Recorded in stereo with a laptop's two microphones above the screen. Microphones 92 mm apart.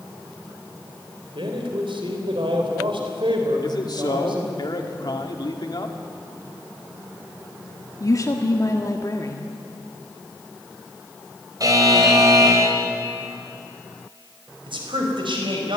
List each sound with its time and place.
1.4 s a man speaking: 85° right, 3.5 m
3.6 s a man speaking: 55° left (ahead or behind), 1.8 m
8.0 s a woman speaking: 40° left (ahead or behind), 1.8 m
11.6 s a buzzer: 45° right (ahead or behind), 4.5 m
14.7 s a man speaking: 80° right, 5 m